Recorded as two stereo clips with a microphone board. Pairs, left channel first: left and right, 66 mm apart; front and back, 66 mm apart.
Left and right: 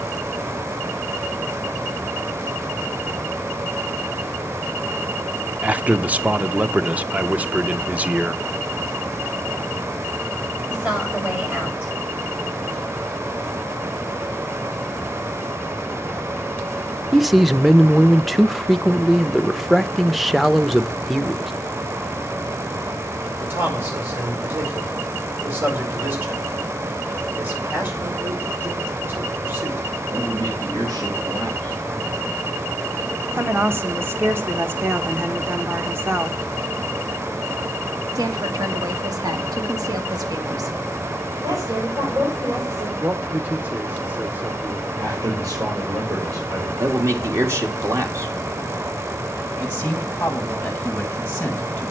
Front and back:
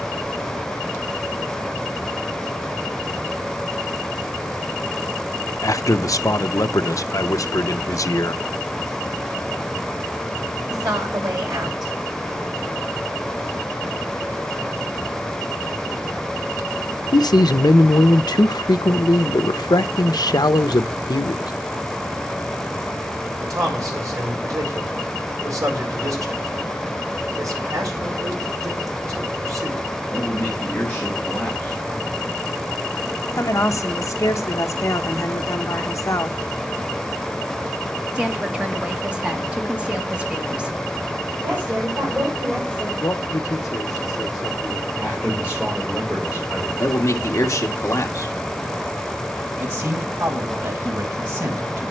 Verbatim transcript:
After the spotted leopardess, I whispered in his ear. Saw the way out. He sees men and women too frequently in the refracting shallows of heroism. Thomas is, in particular, the subject of this chapter, is passionately addicted to the pursuit that would make the airship collapse. Clement Austin was scarcely less pale than Henry Dunbar himself. Danforth turned away his head to conceal his fears. What would you do to say something after the spotted leopardess? That will make the airship collapse. It seemed probable that he would consent to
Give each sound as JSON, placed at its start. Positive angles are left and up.
{"t": 5.6, "sound": "a man speaking", "azimuth_deg": -25, "distance_m": 0.6}
{"t": 10.7, "sound": "a woman speaking", "azimuth_deg": -155, "distance_m": 5.5}
{"t": 17.1, "sound": "a man speaking", "azimuth_deg": 0, "distance_m": 0.5}
{"t": 23.4, "sound": "a man speaking", "azimuth_deg": -145, "distance_m": 5.0}
{"t": 30.1, "sound": "a man speaking", "azimuth_deg": -85, "distance_m": 4.5}
{"t": 33.3, "sound": "a woman speaking", "azimuth_deg": -35, "distance_m": 1.2}
{"t": 38.1, "sound": "a woman speaking", "azimuth_deg": -105, "distance_m": 1.9}
{"t": 41.4, "sound": "a woman speaking", "azimuth_deg": -115, "distance_m": 5.0}
{"t": 43.0, "sound": "a man speaking", "azimuth_deg": -25, "distance_m": 0.7}
{"t": 45.0, "sound": "a man speaking", "azimuth_deg": -105, "distance_m": 4.5}
{"t": 46.8, "sound": "a man speaking", "azimuth_deg": -45, "distance_m": 1.7}
{"t": 49.6, "sound": "a man speaking", "azimuth_deg": 155, "distance_m": 2.0}